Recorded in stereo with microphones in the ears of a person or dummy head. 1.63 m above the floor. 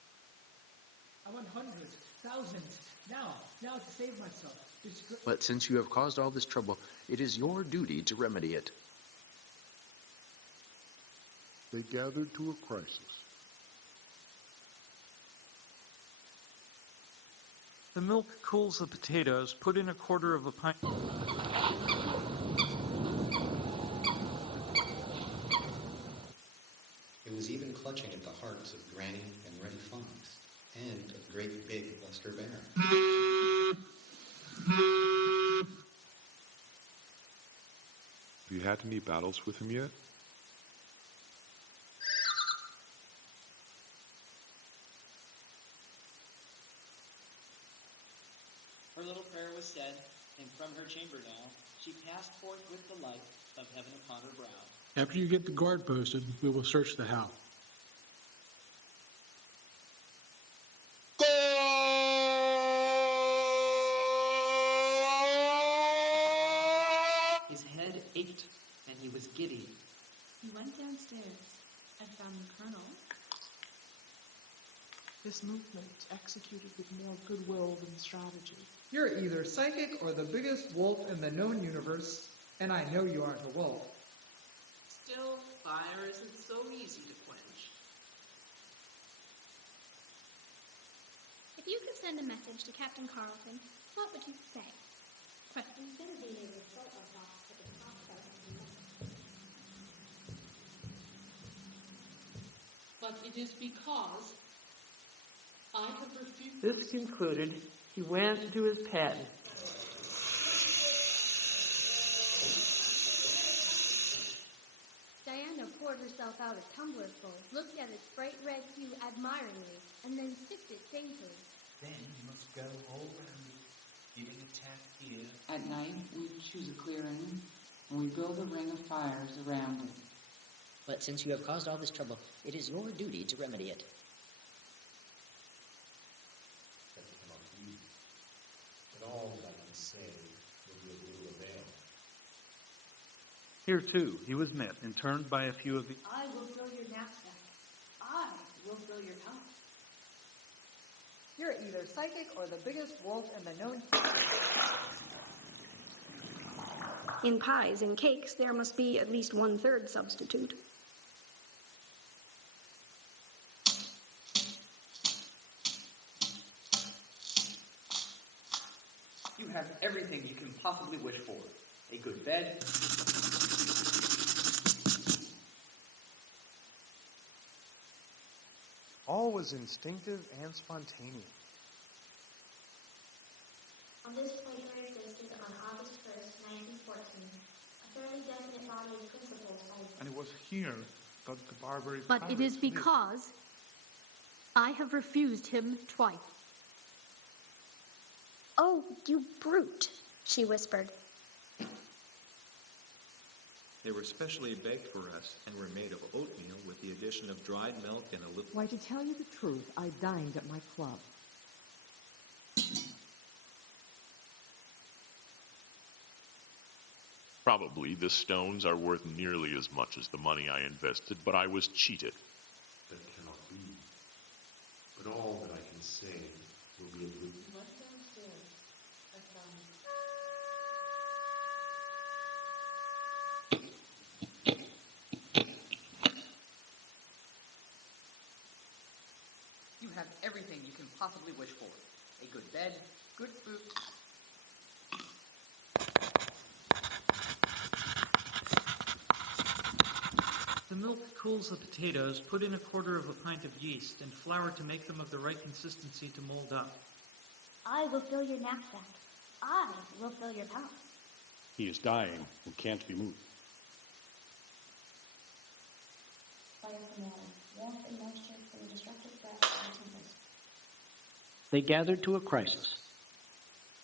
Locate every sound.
1.2 s a man speaking: 70° right (ahead or behind), 2.5 m
5.3 s a man speaking: 65° left (ahead or behind), 0.7 m
11.7 s a man speaking: 30° right (ahead or behind), 0.8 m
17.9 s a man speaking: 65° left (ahead or behind), 0.5 m
20.8 s a bird: 40° right (ahead or behind), 0.6 m
27.2 s a man speaking: 5° left (ahead or behind), 8.5 m
32.8 s a phone buzzing: 50° right (ahead or behind), 0.6 m
38.5 s a man speaking: 50° right (ahead or behind), 0.6 m
42.0 s a ringtone: 35° left (ahead or behind), 3 m
49.0 s a man speaking: 45° left (ahead or behind), 4 m
55.0 s a man speaking: 80° right, 0.9 m
61.2 s a shout: 5° left (ahead or behind), 1.5 m
67.5 s a man speaking: 70° right (ahead or behind), 3.5 m
70.4 s a woman speaking: 60° right (ahead or behind), 3.5 m
73.1 s crushing: 30° left (ahead or behind), 1.2 m
75.2 s a woman speaking: 85° left, 1.9 m
78.9 s a woman speaking: 65° right (ahead or behind), 2.5 m
84.9 s a woman speaking: 75° right (ahead or behind), 5 m
91.6 s a woman speaking: 50° right (ahead or behind), 2.5 m
95.8 s a woman speaking: 40° left (ahead or behind), 5 m
97.7 s tapping: 5° right (ahead or behind), 7 m
103.0 s a woman speaking: 30° right (ahead or behind), 5.5 m
106.6 s a woman speaking: 20° right (ahead or behind), 2.5 m
109.4 s a hiss: 20° left (ahead or behind), 8.5 m
115.3 s a woman speaking: 60° left (ahead or behind), 2.5 m
121.8 s a man speaking: 10° right (ahead or behind), 10 m
125.5 s a woman speaking: 35° left (ahead or behind), 5 m
130.9 s a man speaking: 30° right (ahead or behind), 2 m
137.0 s a man speaking: 15° right (ahead or behind), 9.5 m
143.7 s a man speaking: centre (ahead or behind), 1.1 m
146.0 s a woman speaking: 65° left (ahead or behind), 5 m
151.4 s a woman speaking: 10° left (ahead or behind), 3 m
153.9 s a splash: 20° left (ahead or behind), 9 m
157.2 s a woman speaking: 85° right, 1.3 m
163.7 s a dropped coin: 10° left (ahead or behind), 4 m
169.4 s a man speaking: 20° left (ahead or behind), 5.5 m
172.6 s writing: 85° right, 1.2 m
179.1 s a man speaking: 25° left (ahead or behind), 1.0 m
184.0 s a woman speaking: 85° left, 7.5 m
190.0 s a man speaking: centre (ahead or behind), 2.5 m
192.1 s a woman speaking: 65° right (ahead or behind), 0.8 m
198.6 s a woman speaking: 80° left, 1.1 m
201.6 s a thud: 55° left (ahead or behind), 4 m
203.8 s a man speaking: 80° right, 2.5 m
208.5 s a woman speaking: 50° left (ahead or behind), 0.9 m
212.6 s a clunk: 15° right (ahead or behind), 1.6 m
217.5 s a man speaking: 60° left (ahead or behind), 0.7 m
222.9 s a man speaking: 75° left (ahead or behind), 6.5 m
227.4 s a woman speaking: 35° left (ahead or behind), 7.5 m
229.8 s a flute: 50° left (ahead or behind), 2 m
233.5 s ticking: 40° right (ahead or behind), 0.8 m
239.8 s a man speaking: 65° left (ahead or behind), 2.5 m
243.7 s chewing: centre (ahead or behind), 1.8 m
245.8 s writing: 70° right (ahead or behind), 0.5 m
250.7 s a man speaking: 85° right, 2 m
257.6 s a woman speaking: 25° left (ahead or behind), 3 m
261.6 s a man speaking: 50° left (ahead or behind), 0.9 m
266.6 s a woman speaking: 10° right (ahead or behind), 8.5 m
269.4 s breaking glass: 75° right (ahead or behind), 4 m
271.5 s a man speaking: 15° right (ahead or behind), 0.7 m